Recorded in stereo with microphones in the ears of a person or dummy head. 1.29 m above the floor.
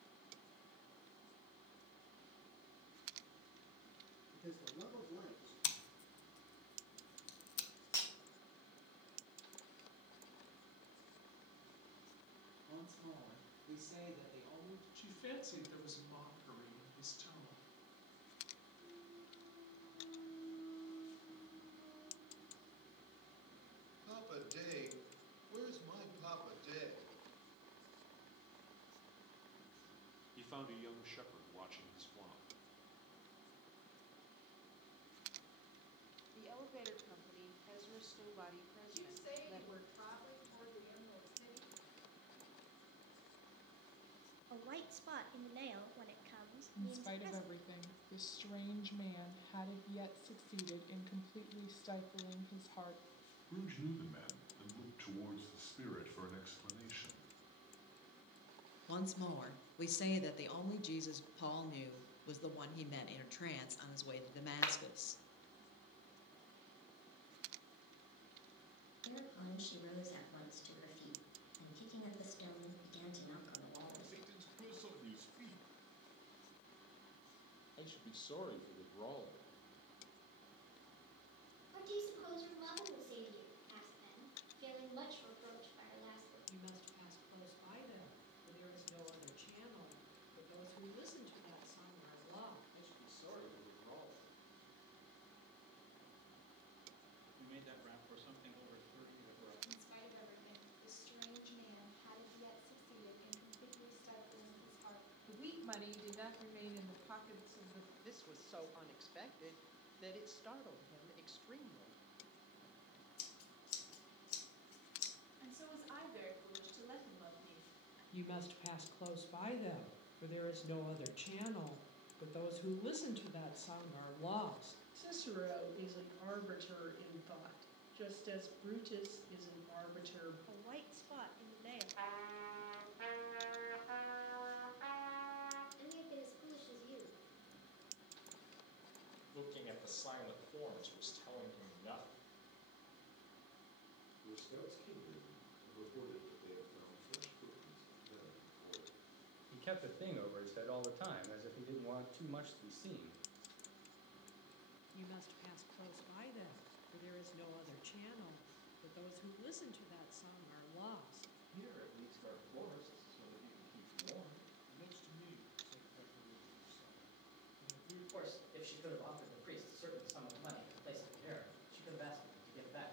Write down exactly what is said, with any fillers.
Because the love of light is once more, we say that they all... She fancied there was mockery in his tone. Papa Day? Where's my Papa Day? He found a young shepherd watching his flock. The elevator company, Ezra Stowbody, president. Did you say that we're traveling toward the Emerald City? A white spot in the mail when it comes. In spite of everything, this strange man hadn't yet succeeded in completely stifling his heart. Scrooge knew the man and looked towards the spirit for an explanation. Once more, we say that the only Jesus Paul knew was the one he met in a trance on his way to Damascus. Thereupon she rose at once to her feet, and kicking at the stone, began to knock on the walls. Satan's puss on his feet. I should be sorry for the brawler. What do you suppose your mother will say to you? Asked Ben, feeling much reproached by her last word. You must pass close by them, for there is no other channel. But those who listen to that song are lost. I should be sorry for the brawler. You made that rap for something over thirty years ago. In spite of everything, the strange man hadn't yet succeeded in completely stifling his heart. The wheat money did not remain in the pockets of the... This was so unexpected that it startled him extremely. And so was I very foolish to let him love me. You must pass close by them, for there is no other channel. But those who listen to that song are lost. Cicero is an arbiter in thought, just as Brutus is an arbiter. A white spot in the mail. And we have been as foolish as you. Looking at the silent forms was telling him nothing. The scouts came in and reported that they had found fresh footprints dead before. He kept the thing over his head all the time, as if he didn't want too much to be seen. You must pass close by them, for there is no other channel. But those who listen to that song are lost. Here at least are forests, so that you can keep warm. It looks to me as if Pepper was yourself. Of course, if she could have offered the priest a certain sum of money in place of the error, she could have asked him to give it back.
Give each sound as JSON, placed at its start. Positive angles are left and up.
{"t": 4.3, "sound": "a man speaking", "side_deg": 15, "distance_m": 4.0}
{"t": 5.6, "sound": "scissors", "side_deg": 65, "distance_m": 0.7}
{"t": 7.9, "sound": "breaking glass", "side_deg": 20, "distance_m": 3.0}
{"t": 12.7, "sound": "a woman speaking", "side_deg": -60, "distance_m": 3.0}
{"t": 14.9, "sound": "a woman speaking", "side_deg": 80, "distance_m": 1.9}
{"t": 18.8, "sound": "a clunk", "side_deg": 20, "distance_m": 1.8}
{"t": 24.1, "sound": "a man speaking", "side_deg": -65, "distance_m": 1.8}
{"t": 30.4, "sound": "a man speaking", "side_deg": -5, "distance_m": 0.9}
{"t": 36.3, "sound": "a woman speaking", "side_deg": 0, "distance_m": 0.8}
{"t": 38.8, "sound": "a woman speaking", "side_deg": 70, "distance_m": 1.9}
{"t": 44.5, "sound": "a woman speaking", "side_deg": -50, "distance_m": 0.6}
{"t": 46.8, "sound": "a woman speaking", "side_deg": 20, "distance_m": 0.5}
{"t": 53.5, "sound": "a man speaking", "side_deg": 10, "distance_m": 0.9}
{"t": 58.9, "sound": "a woman speaking", "side_deg": 55, "distance_m": 0.6}
{"t": 64.6, "sound": "a clap", "side_deg": 15, "distance_m": 0.8}
{"t": 69.0, "sound": "a woman speaking", "side_deg": 70, "distance_m": 1.7}
{"t": 74.0, "sound": "a man speaking", "side_deg": -5, "distance_m": 1.1}
{"t": 77.8, "sound": "a man speaking", "side_deg": 25, "distance_m": 0.7}
{"t": 81.7, "sound": "a woman speaking", "side_deg": -25, "distance_m": 3.0}
{"t": 86.5, "sound": "a woman speaking", "side_deg": 85, "distance_m": 1.9}
{"t": 92.7, "sound": "a man speaking", "side_deg": 65, "distance_m": 1.4}
{"t": 97.4, "sound": "a man speaking", "side_deg": -35, "distance_m": 1.5}
{"t": 99.6, "sound": "a woman speaking", "side_deg": 70, "distance_m": 3.0}
{"t": 105.3, "sound": "a woman speaking", "side_deg": -5, "distance_m": 1.2}
{"t": 108.0, "sound": "a woman speaking", "side_deg": 0, "distance_m": 0.5}
{"t": 113.2, "sound": "scissors", "side_deg": 75, "distance_m": 1.1}
{"t": 115.4, "sound": "a woman speaking", "side_deg": -10, "distance_m": 2.5}
{"t": 118.1, "sound": "a woman speaking", "side_deg": 35, "distance_m": 0.8}
{"t": 125.0, "sound": "a woman speaking", "side_deg": -20, "distance_m": 1.6}
{"t": 130.5, "sound": "a woman speaking", "side_deg": -35, "distance_m": 0.6}
{"t": 132.0, "sound": "a trumpet", "side_deg": -55, "distance_m": 2.0}
{"t": 135.8, "sound": "a woman speaking", "side_deg": 90, "distance_m": 2.5}
{"t": 139.3, "sound": "a man speaking", "side_deg": 25, "distance_m": 1.5}
{"t": 144.2, "sound": "a man speaking", "side_deg": 35, "distance_m": 4.0}
{"t": 149.5, "sound": "a man speaking", "side_deg": -35, "distance_m": 0.9}
{"t": 154.9, "sound": "a woman speaking", "side_deg": 55, "distance_m": 0.5}
{"t": 161.5, "sound": "a man speaking", "side_deg": -90, "distance_m": 1.2}
{"t": 164.7, "sound": "a man speaking", "side_deg": 35, "distance_m": 0.9}
{"t": 168.1, "sound": "a man speaking", "side_deg": 15, "distance_m": 2.5}